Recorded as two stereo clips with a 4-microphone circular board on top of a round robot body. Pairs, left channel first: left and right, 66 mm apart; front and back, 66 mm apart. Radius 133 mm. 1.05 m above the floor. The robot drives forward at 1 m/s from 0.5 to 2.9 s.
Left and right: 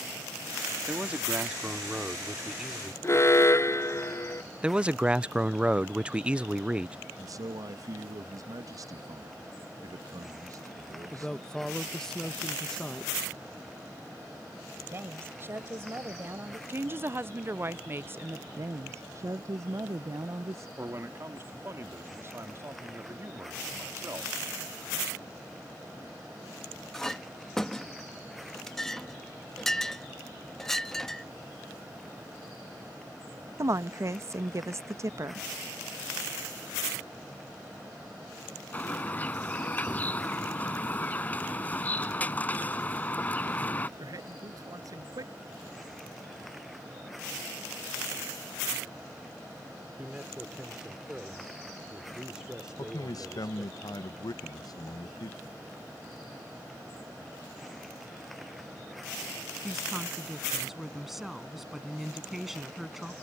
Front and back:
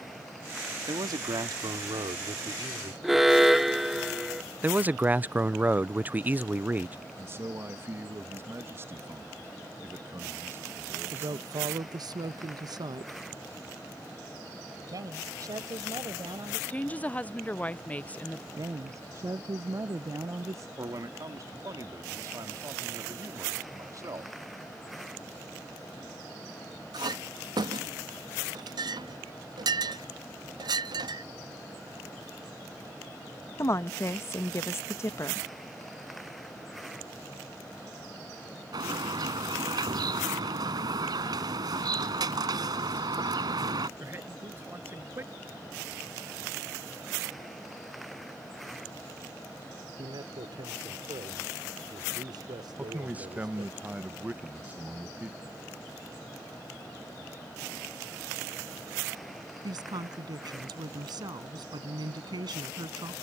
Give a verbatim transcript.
There was a grass-grown road which we easily There was a grass-grown road which we easily reached. And so I fear will His Majesty follow, if it comes. The boat followed the slope into sight. James shoved his mother down on the changes a husband or wife makes in the James shoved his mother down on the For when it comes to funny business, I'm talking with the humor myself. Come on, Chris, and give us the tipper. How can we stem the tide of wickedness among the people? These contradictions were themselves but an indication of her trouble.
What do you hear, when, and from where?
0.9 s a man speaking: 160° right; by 2.9 s 170° right
3.0 s an alarm: 95° left
4.6 s a man speaking: 150° right
7.2 s a man speaking: 125° right
11.1 s a woman speaking: 170° left
14.9 s a woman speaking: 150° right
16.7 s a woman speaking: 55° right
18.5 s a woman speaking: 135° right
20.8 s a man speaking: 145° right
26.9 s a clink: 175° left
33.6 s a woman speaking: 45° right
38.7 s a bird: 160° left
44.0 s a man speaking: 125° right
50.0 s a man speaking: 170° right
52.8 s a man speaking: 110° left
59.6 s a woman speaking: 175° right